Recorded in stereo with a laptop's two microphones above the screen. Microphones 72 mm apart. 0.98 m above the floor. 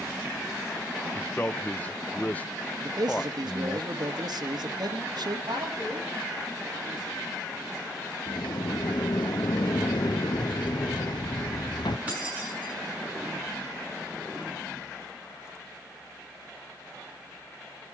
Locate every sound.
1.1 s a man speaking: 20° left (ahead or behind), 0.6 m
2.8 s a man speaking: 65° right (ahead or behind), 1.7 m
5.5 s a woman speaking: 55° right (ahead or behind), 8 m
8.3 s a sliding door: 80° left, 0.6 m
12.1 s keys jangling: 15° right (ahead or behind), 7 m